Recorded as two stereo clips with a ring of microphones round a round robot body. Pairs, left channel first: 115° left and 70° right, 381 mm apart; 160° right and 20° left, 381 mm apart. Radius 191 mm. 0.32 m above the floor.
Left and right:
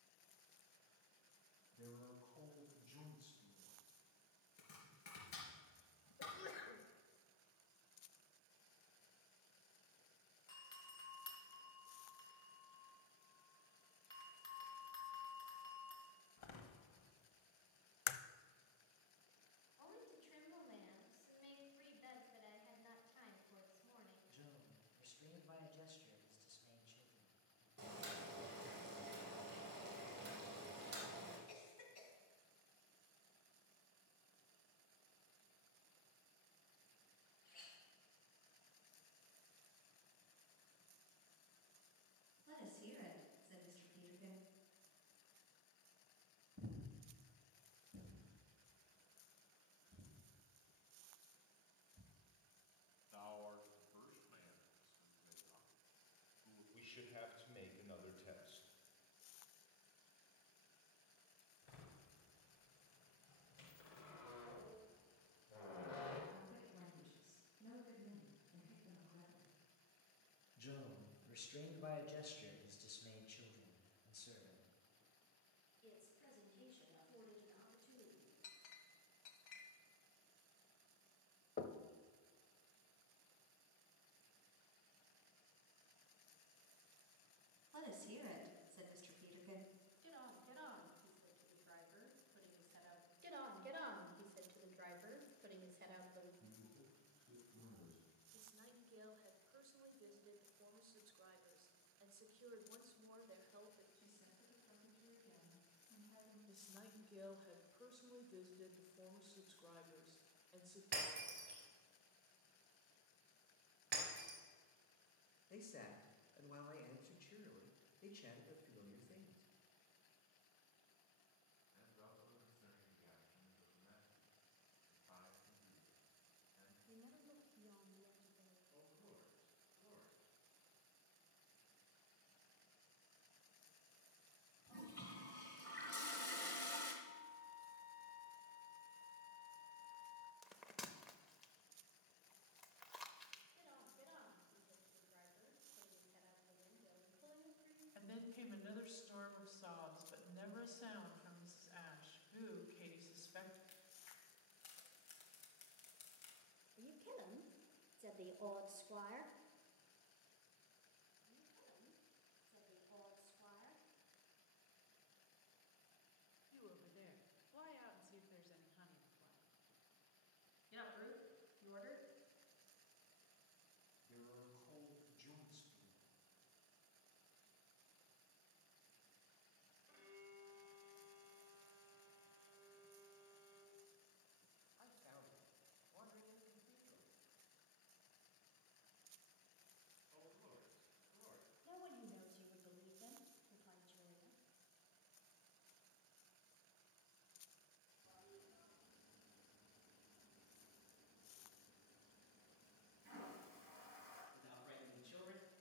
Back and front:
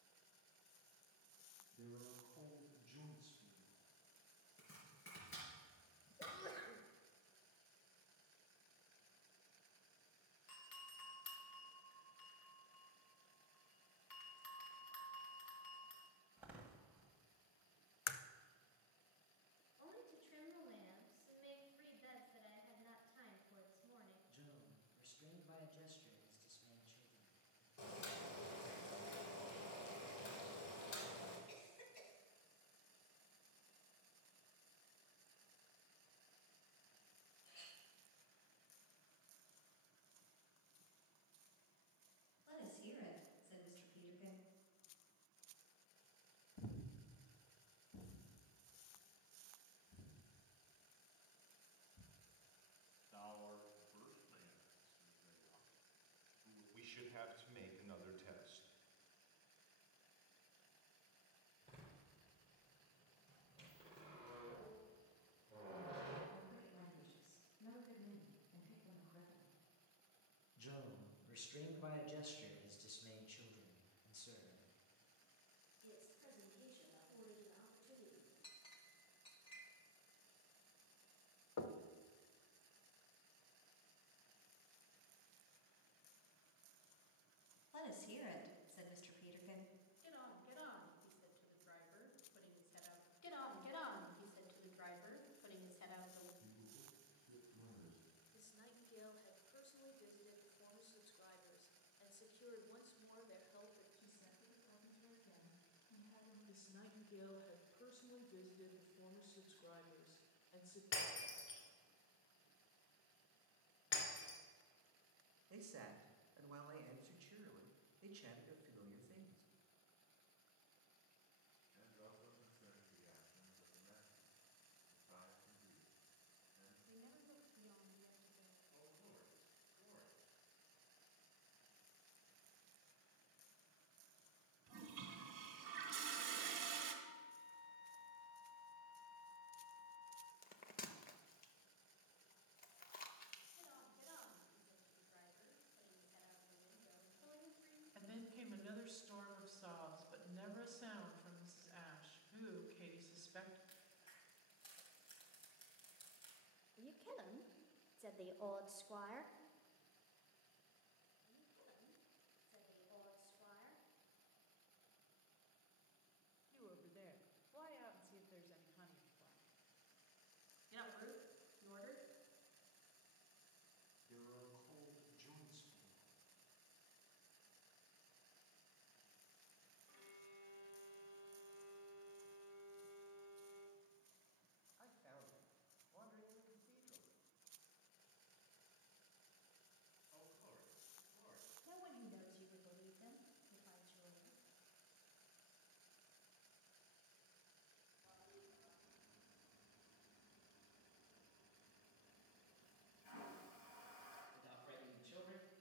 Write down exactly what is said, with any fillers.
There are no cold joints for you. Only to trim the lamps and make three beds that I had not time for this morning. Joan, restrained by a gesture of his dismayed children. Let us hear it, said Mister Peterkin. Thou art the first man, said Mayok. We should have to make another test. Joan, restrained by a gesture of his dismayed children and servant. Its presentation afforded an opportunity. Let us hear it, said Mister Peterkin. Get on, get on, he said to the driver, putting his head out. Get on, get on, he said to the driver, putting his head out the window. Miss Nightingale had personally visited the former subscribers and secured once more their help at He said to the portraiture again. He had Miss Nightingale had personally visited the former subscribers and secured. They sat, and while they answered cheerily, they chatted of familiar things. And also concerning the actions of the men, the five to do. And we never looked beyond the edge of the Oh, Lord, Lord. And then came another storm of sobs, but never a sound from Missus Ashe, who, Katie suspected. Will you kill him? Said the odd squire. Will you kill him? Said the odd squire. You over there, fly out and see if there's any honey to find. Yeah, Ruth, you ordered? There are cold joints for you. I found it, wandering in the cathedral. Oh, Lord, Lord. No one who knows you would believe them, replied Julia. Without frightening the children,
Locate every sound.
1.7 s a man speaking: 140° left, 2 m
4.6 s chopping: 145° left, 4 m
6.2 s a sneeze: 135° left, 1.2 m
10.5 s a doorbell: 170° right, 1.9 m
16.4 s a door slam: 110° left, 1.8 m
18.1 s a crack: 150° left, 0.6 m
19.8 s a woman speaking: 145° left, 3.5 m
24.3 s a man speaking: 150° left, 2.5 m
27.8 s boiling: 130° right, 3 m
31.5 s a cough: 160° left, 3 m
37.5 s a clink: straight behind, 4 m
42.5 s a woman speaking: 135° right, 5 m
46.6 s breathing: 130° right, 1.0 m
53.1 s a man speaking: 125° left, 2 m
56.7 s a man speaking: 40° left, 1.7 m
61.6 s a door slam: 125° left, 4.5 m
66.3 s a woman speaking: 175° right, 3.5 m
70.6 s a man speaking: 175° left, 1.5 m
75.8 s a woman speaking: 175° left, 5 m
78.4 s a clink: 125° left, 1.3 m
81.6 s knocking: 175° left, 0.9 m
87.7 s a woman speaking: 115° right, 2.5 m
90.0 s a woman speaking: 120° right, 2 m
93.2 s a woman speaking: 125° right, 1.6 m
96.4 s a man speaking: 140° right, 3.5 m
98.3 s a woman speaking: 110° right, 1.2 m
104.0 s a woman speaking: 175° right, 4.5 m
106.5 s a woman speaking: 160° right, 1.2 m
110.9 s breaking glass: 130° right, 2.5 m
115.5 s a man speaking: 55° left, 1.4 m
121.7 s a man speaking: 140° left, 2.5 m
126.9 s a woman speaking: straight ahead, 1.5 m
128.7 s a man speaking: 145° right, 4.5 m
134.7 s a toilet flushing: 30° left, 2.0 m
137.0 s a flute: 165° left, 0.5 m
140.4 s a bell: 160° right, 0.7 m
143.6 s a woman speaking: 135° right, 2 m
147.9 s a woman speaking: 110° left, 2 m
153.7 s a crack: 125° left, 1.9 m
156.8 s a woman speaking: 70° right, 0.9 m
161.3 s a woman speaking: 115° right, 2 m
166.5 s a woman speaking: 125° left, 1.2 m
170.7 s a woman speaking: 65° left, 2 m
174.1 s a man speaking: 175° left, 3.5 m
179.9 s a violin: 150° right, 1.6 m
184.8 s a man speaking: 115° left, 2.5 m
190.1 s a man speaking: 140° right, 2.5 m
191.7 s a woman speaking: 175° right, 2.5 m
198.0 s a toilet flushing: 130° right, 4 m
204.3 s a man speaking: 175° left, 5 m